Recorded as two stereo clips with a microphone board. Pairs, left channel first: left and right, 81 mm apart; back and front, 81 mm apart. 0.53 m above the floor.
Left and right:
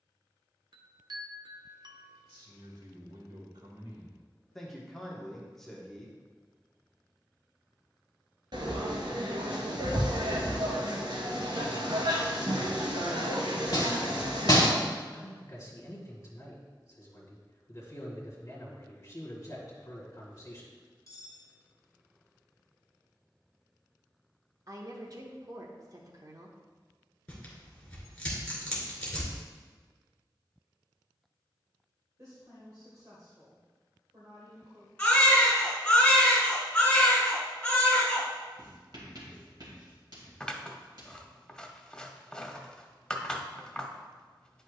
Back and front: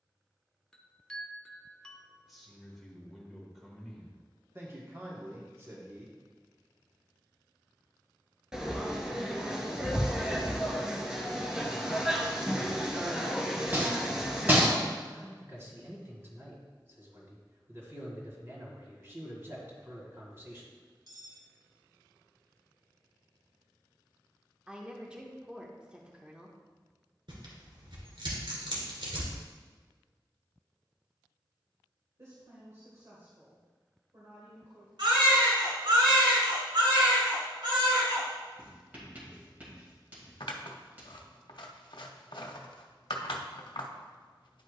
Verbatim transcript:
seeing through the window coming in. Thank you kindly, said he. I don't think I see anything tonight, says Wendy, with a feeling that if Nana were here, she would object to further conversation. I never drink port, said the Colonel. This plan was successful. We're not even close.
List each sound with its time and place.
0.7 s a chime: 100° right, 0.6 m
2.3 s a man speaking: 90° right, 2.0 m
4.5 s a man speaking: 10° left, 1.0 m
8.5 s frying: 80° right, 1.2 m
13.7 s a rattle: 65° left, 1.4 m
15.1 s a man speaking: 45° left, 1.9 m
21.1 s cutlery clinking: 40° left, 1.1 m
24.7 s a woman speaking: 75° right, 0.9 m
27.3 s tearing paper: 15° left, 2 m
32.2 s a woman speaking: 45° right, 1.6 m
35.0 s a baby crying: 15° left, 2.5 m
38.6 s writing: 65° right, 2.5 m
40.4 s scissors: 170° left, 0.7 m